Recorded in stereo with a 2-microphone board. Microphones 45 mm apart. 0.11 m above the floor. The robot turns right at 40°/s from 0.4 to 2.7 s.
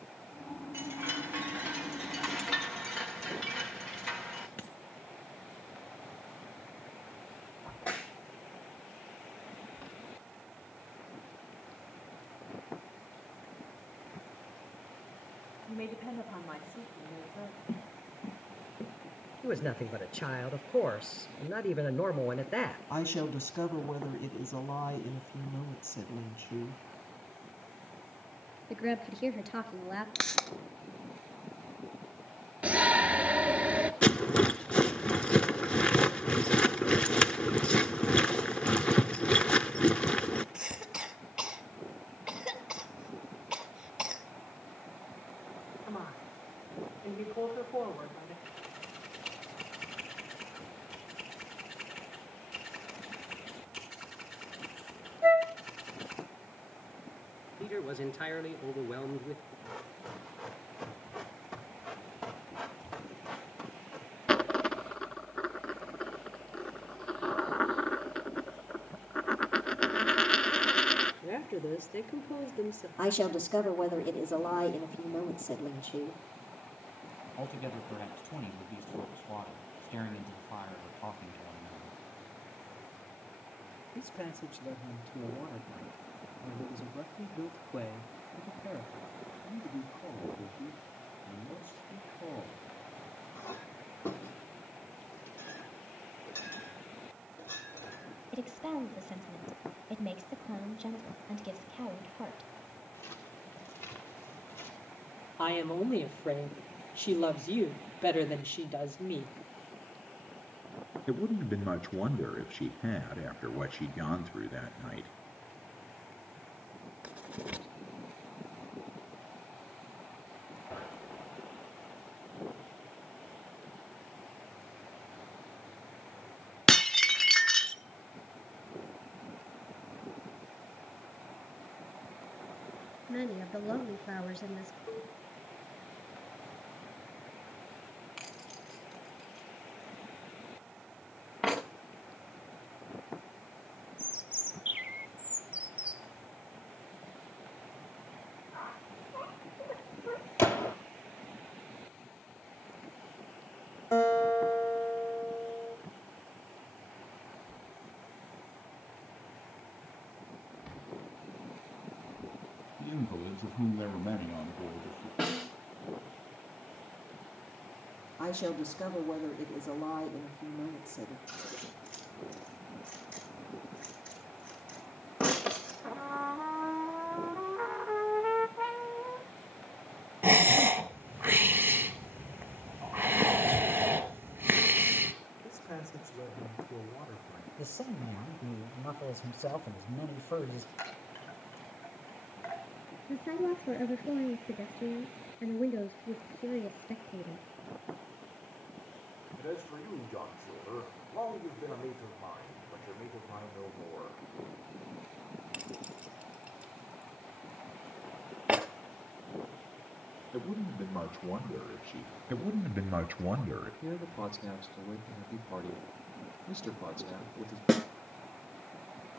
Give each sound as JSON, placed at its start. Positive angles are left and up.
{"t": 0.7, "sound": "a chime", "azimuth_deg": -65, "distance_m": 1.9}
{"t": 4.6, "sound": "a dropped coin", "side_deg": 50, "distance_m": 2.0}
{"t": 7.7, "sound": "a crack", "side_deg": 30, "distance_m": 4.0}
{"t": 9.8, "sound": "boiling", "side_deg": 50, "distance_m": 9.0}
{"t": 15.7, "sound": "a woman speaking", "side_deg": 45, "distance_m": 6.5}
{"t": 17.7, "sound": "footsteps", "side_deg": 85, "distance_m": 0.7}
{"t": 19.4, "sound": "a man speaking", "side_deg": 25, "distance_m": 1.3}
{"t": 22.9, "sound": "a woman speaking", "side_deg": 60, "distance_m": 3.0}
{"t": 28.7, "sound": "a woman speaking", "side_deg": 0, "distance_m": 2.5}
{"t": 30.1, "sound": "a pop", "side_deg": 15, "distance_m": 0.9}
{"t": 32.6, "sound": "a shout", "side_deg": -30, "distance_m": 1.5}
{"t": 34.0, "sound": "a rattle", "side_deg": 25, "distance_m": 0.7}
{"t": 40.5, "sound": "a cough", "side_deg": -15, "distance_m": 3.0}
{"t": 45.9, "sound": "a woman speaking", "side_deg": 70, "distance_m": 7.0}
{"t": 48.5, "sound": "scissors", "side_deg": 5, "distance_m": 4.5}
{"t": 55.2, "sound": "a flute", "side_deg": -40, "distance_m": 1.8}
{"t": 57.6, "sound": "a man speaking", "side_deg": 25, "distance_m": 1.5}
{"t": 59.6, "sound": "running footsteps", "side_deg": 15, "distance_m": 8.0}
{"t": 64.3, "sound": "a dropped coin", "side_deg": 15, "distance_m": 0.6}
{"t": 71.2, "sound": "a woman speaking", "side_deg": 45, "distance_m": 2.0}
{"t": 73.0, "sound": "a woman speaking", "side_deg": 50, "distance_m": 3.5}
{"t": 77.4, "sound": "a man speaking", "side_deg": 60, "distance_m": 3.0}
{"t": 84.0, "sound": "a man speaking", "side_deg": 35, "distance_m": 2.5}
{"t": 89.4, "sound": "a man speaking", "side_deg": 50, "distance_m": 6.5}
{"t": 93.3, "sound": "a clink", "side_deg": 65, "distance_m": 3.0}
{"t": 98.3, "sound": "a woman speaking", "side_deg": -10, "distance_m": 3.0}
{"t": 102.9, "sound": "footsteps", "side_deg": 75, "distance_m": 4.5}
{"t": 105.4, "sound": "a woman speaking", "side_deg": 55, "distance_m": 2.5}
{"t": 111.1, "sound": "a man speaking", "side_deg": 15, "distance_m": 1.3}
{"t": 117.0, "sound": "writing", "side_deg": -30, "distance_m": 1.4}
{"t": 120.7, "sound": "knocking", "side_deg": 60, "distance_m": 6.5}
{"t": 126.7, "sound": "dishes clattering", "side_deg": 10, "distance_m": 0.8}
{"t": 133.1, "sound": "a woman speaking", "side_deg": 15, "distance_m": 1.3}
{"t": 134.9, "sound": "a cowbell", "side_deg": 70, "distance_m": 7.0}
{"t": 138.2, "sound": "keys jangling", "side_deg": 10, "distance_m": 9.5}
{"t": 144.0, "sound": "a bird", "side_deg": -30, "distance_m": 1.5}
{"t": 148.5, "sound": "a squeak", "side_deg": 80, "distance_m": 9.0}
{"t": 150.4, "sound": "a gunshot", "side_deg": 60, "distance_m": 1.6}
{"t": 153.9, "sound": "a guitar", "side_deg": 70, "distance_m": 3.0}
{"t": 157.5, "sound": "a thud", "side_deg": 20, "distance_m": 8.5}
{"t": 162.8, "sound": "a man speaking", "side_deg": 65, "distance_m": 3.5}
{"t": 165.2, "sound": "a snare drum", "side_deg": 20, "distance_m": 7.5}
{"t": 168.2, "sound": "a woman speaking", "side_deg": 45, "distance_m": 4.0}
{"t": 171.3, "sound": "scissors", "side_deg": 30, "distance_m": 7.5}
{"t": 175.8, "sound": "a trumpet", "side_deg": -10, "distance_m": 1.5}
{"t": 178.6, "sound": "a cat meowing", "side_deg": 35, "distance_m": 6.5}
{"t": 180.2, "sound": "breathing", "side_deg": -50, "distance_m": 1.7}
{"t": 185.4, "sound": "a man speaking", "side_deg": 70, "distance_m": 5.0}
{"t": 187.6, "sound": "a man speaking", "side_deg": 70, "distance_m": 3.0}
{"t": 190.8, "sound": "a chime", "side_deg": 80, "distance_m": 4.0}
{"t": 193.1, "sound": "a woman speaking", "side_deg": 40, "distance_m": 2.0}
{"t": 199.4, "sound": "a man speaking", "side_deg": 65, "distance_m": 7.0}
{"t": 205.5, "sound": "keys jangling", "side_deg": -25, "distance_m": 1.9}
{"t": 210.3, "sound": "a man speaking", "side_deg": 35, "distance_m": 4.5}
{"t": 212.3, "sound": "a man speaking", "side_deg": -40, "distance_m": 1.5}
{"t": 213.8, "sound": "a man speaking", "side_deg": 35, "distance_m": 4.0}
{"t": 217.7, "sound": "a snare drum", "side_deg": 0, "distance_m": 1.5}